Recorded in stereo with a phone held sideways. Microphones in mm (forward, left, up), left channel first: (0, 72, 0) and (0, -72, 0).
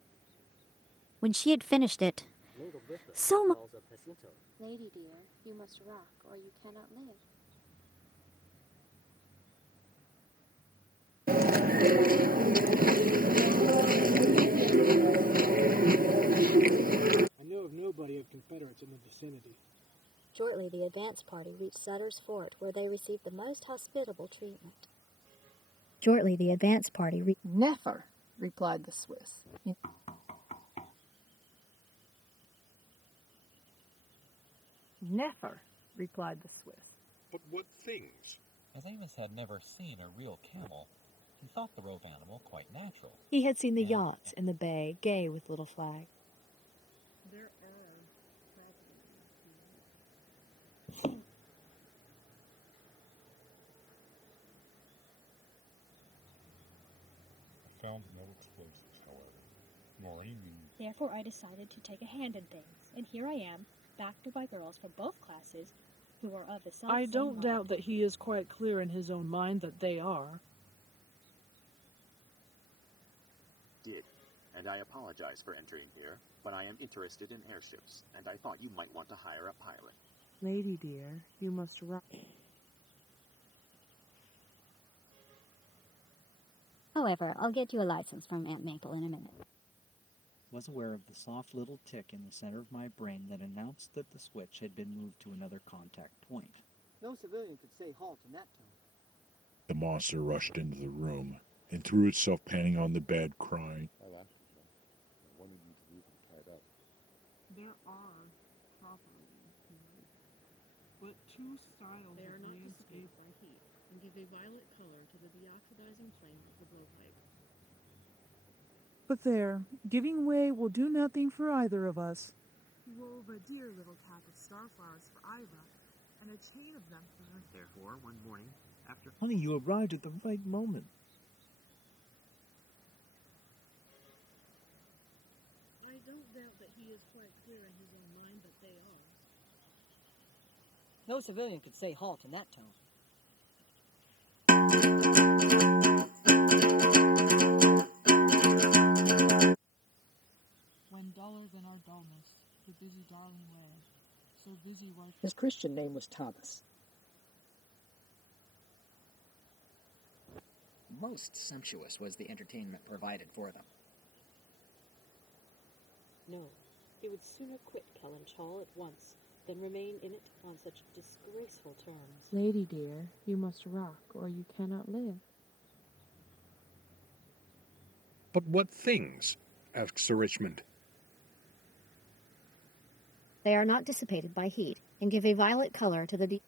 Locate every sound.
1.2 s a woman speaking: centre (ahead or behind)
2.5 s a man speaking: 5° left (ahead or behind)
4.6 s a woman speaking: 30° right (ahead or behind)
11.3 s chewing: 85° right
17.4 s a man speaking: 50° right (ahead or behind)
20.4 s a woman speaking: 35° right (ahead or behind)
26.0 s a woman speaking: 65° left (ahead or behind)
27.4 s a woman speaking: 30° right (ahead or behind)
29.8 s knocking: 50° left (ahead or behind)
35.0 s a woman speaking: 10° left (ahead or behind)
37.3 s a man speaking: 80° left
38.7 s a man speaking: 45° right (ahead or behind)
43.3 s a woman speaking: 55° left (ahead or behind)
47.2 s a woman speaking: 75° left (ahead or behind)
50.9 s a thud: 55° left (ahead or behind)
57.6 s a man speaking: 60° right (ahead or behind)
60.8 s a woman speaking: 45° right (ahead or behind)
66.9 s a woman speaking: 45° right (ahead or behind)
73.8 s a man speaking: 30° right (ahead or behind)
80.4 s a woman speaking: 20° left (ahead or behind)
82.1 s an explosion: 40° left (ahead or behind)
87.0 s a woman speaking: 35° left (ahead or behind)
90.5 s a man speaking: 55° left (ahead or behind)
97.0 s a man speaking: 30° right (ahead or behind)
99.7 s a man speaking: 65° right (ahead or behind)
104.0 s a man speaking: 35° left (ahead or behind)
107.5 s a woman speaking: 45° left (ahead or behind)
112.2 s a woman speaking: 60° left (ahead or behind)
119.1 s a woman speaking: 15° right (ahead or behind)
122.9 s a woman speaking: 20° left (ahead or behind)
127.5 s a man speaking: 15° left (ahead or behind)
129.2 s a man speaking: 60° left (ahead or behind)
135.8 s a woman speaking: 60° left (ahead or behind)
141.1 s a man speaking: 40° left (ahead or behind)
144.5 s a guitar: 70° right (ahead or behind)
150.9 s a woman speaking: 40° left (ahead or behind)
155.2 s a man speaking: 40° left (ahead or behind)
160.9 s a man speaking: 75° left (ahead or behind)
166.3 s a woman speaking: 50° left (ahead or behind)
172.3 s a woman speaking: 35° left (ahead or behind)
178.3 s a man speaking: 80° right
183.4 s a woman speaking: 60° left (ahead or behind)